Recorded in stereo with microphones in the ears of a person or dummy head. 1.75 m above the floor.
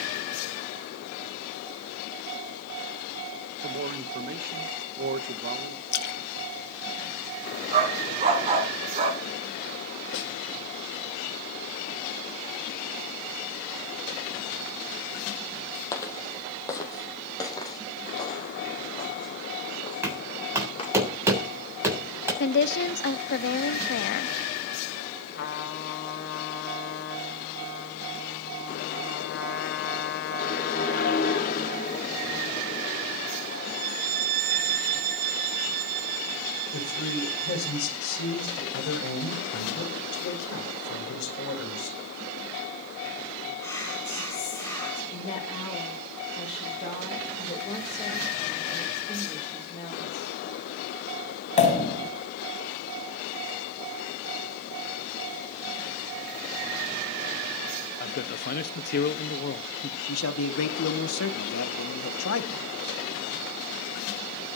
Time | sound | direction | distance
3.6 | a man speaking | 50° right (ahead or behind) | 1.5 m
5.9 | a splash | 65° left (ahead or behind) | 1.1 m
7.7 | a dog barking | 35° right (ahead or behind) | 6.5 m
10.1 | a snare drum | 65° left (ahead or behind) | 4.5 m
15.9 | footsteps | 15° left (ahead or behind) | 4 m
20.0 | knocking | 15° right (ahead or behind) | 8 m
22.4 | a woman speaking | 60° left (ahead or behind) | 0.9 m
25.3 | a trumpet | 55° left (ahead or behind) | 1.5 m
30.4 | a whoosh | 45° left (ahead or behind) | 2.5 m
33.6 | a violin | 50° right (ahead or behind) | 1.2 m
36.7 | a man speaking | 65° left (ahead or behind) | 5.5 m
43.6 | whispering | 15° left (ahead or behind) | 9 m
45.1 | a woman speaking | 35° left (ahead or behind) | 7.5 m
51.6 | a pop | 40° left (ahead or behind) | 3 m
58.0 | a man speaking | 55° left (ahead or behind) | 1.1 m
60.1 | a man speaking | 90° left | 1.9 m